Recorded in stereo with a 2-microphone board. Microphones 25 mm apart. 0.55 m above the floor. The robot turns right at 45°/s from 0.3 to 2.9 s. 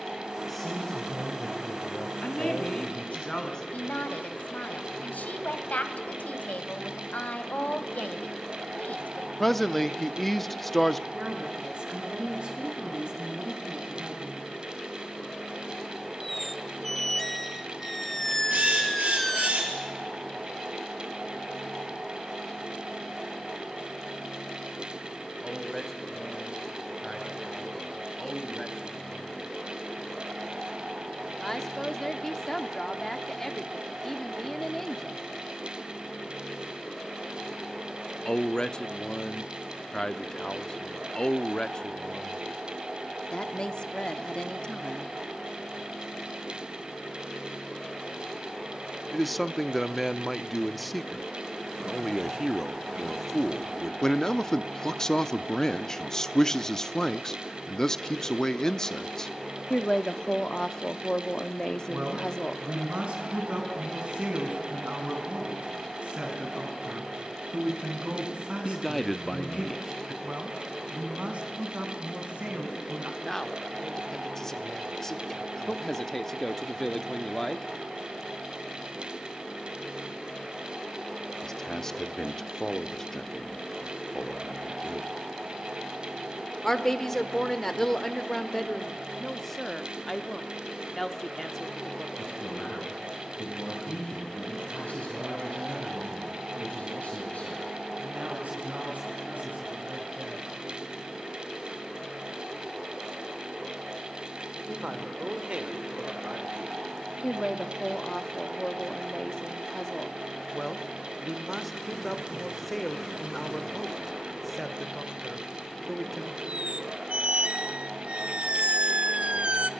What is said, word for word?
Maybe she's jealous. He nodded and smiled, and she went back to the tea table with an eye all game. Presently, he eased Star's... Fireplace containing two police and medicated helping. Oh, wretched man, cried the voice. Oh, wretched man. I suppose there'd be some drawback to everything, even being an angel. Oh, wretched one, cried the talisman. Oh, wretched one. That may spread at any time. It is something that a man might do in secret. Only a hero or a fool would. When an elephant plucks off a branch and swishes his flanks, and thus keeps away insects. Here lay the whole awful, horrible, amazing well, puzzle. We must put up more sails on our boat, said the doctor, so we can go faster. Be guided by me. Well, we must put up more sails on our... Now, our independence is a matter of severe proof. Don't hesitate to go to the village when you like. His task had been to follow this gentleman, follow him he did. Our babies are born in that little underground bedroom. No, sir, I won't, Elsie answered with a look. If you allow it, the more immediately it passes all to another room, which is also reserved. And now this acknowledge the presence of a red bed. In my own hand for the five feet. Here lay the whole awful, horrible, amazing puzzle. Well, we must put up more sails on our boat, said the doctor, so we can...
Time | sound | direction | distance
0.5 | a man speaking | 5° left | 3 m
2.2 | a woman speaking | 120° left | 4.5 m
3.7 | a woman speaking | 75° left (ahead or behind) | 2.5 m
9.4 | a man speaking | 10° left (ahead or behind) | 0.7 m
11.1 | a woman speaking | 45° right (ahead or behind) | 7 m
16.2 | a squeak | 10° left (ahead or behind) | 0.9 m
18.5 | a drill | 85° right | 4.5 m
25.4 | a man speaking | 10° left (ahead or behind) | 4.5 m
31.4 | a woman speaking | 15° left (ahead or behind) | 0.8 m
38.2 | a man speaking | 30° left (ahead or behind) | 0.8 m
43.3 | a woman speaking | 35° left (ahead or behind) | 0.7 m
49.1 | a man speaking | centre (ahead or behind) | 0.7 m
54.0 | a man speaking | 25° left (ahead or behind) | 0.6 m
59.7 | a woman speaking | 30° left (ahead or behind) | 0.7 m
61.9 | a man speaking | 50° right (ahead or behind) | 7 m
68.6 | a man speaking | 5° left (ahead or behind) | 0.7 m
70.2 | a man speaking | 50° right (ahead or behind) | 4.5 m
73.2 | a man speaking | 20° left (ahead or behind) | 1.6 m
75.7 | a man speaking | 20° left (ahead or behind) | 0.7 m
81.4 | a man speaking | 20° left (ahead or behind) | 1.3 m
86.6 | a woman speaking | 15° left (ahead or behind) | 1.4 m
89.2 | a woman speaking | 10° left (ahead or behind) | 0.9 m
92.2 | a man speaking | 75° left (ahead or behind) | 8 m
98.0 | a man speaking | 80° right | 7 m
104.6 | a man speaking | 50° right (ahead or behind) | 2 m
107.2 | a woman speaking | 25° left (ahead or behind) | 1.1 m
110.5 | a man speaking | 5° left (ahead or behind) | 1.7 m
116.5 | a squeak | 50° right (ahead or behind) | 0.5 m